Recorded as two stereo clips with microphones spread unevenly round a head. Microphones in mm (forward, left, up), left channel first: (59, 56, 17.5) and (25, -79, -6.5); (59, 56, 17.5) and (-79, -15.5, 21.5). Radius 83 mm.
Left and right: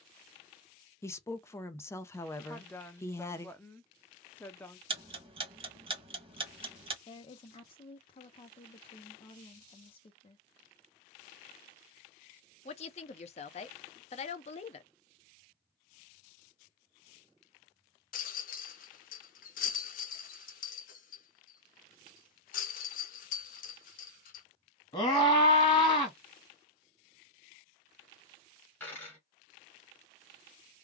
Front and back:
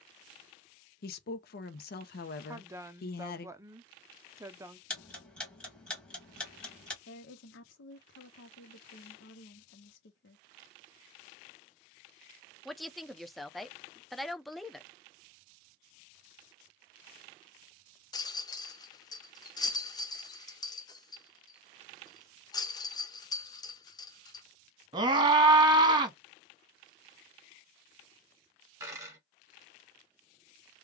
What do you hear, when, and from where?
1.0 s a woman speaking: straight ahead, 0.6 m
2.5 s a woman speaking: 160° left, 0.6 m
4.9 s ticking: 55° right, 1.3 m
7.1 s a woman speaking: 20° left, 0.7 m
12.7 s a woman speaking: 115° left, 0.5 m
18.1 s a rattle: 85° left, 0.8 m
24.9 s a scream: 145° left, 1.3 m
28.8 s a dropped coin: 145° left, 1.4 m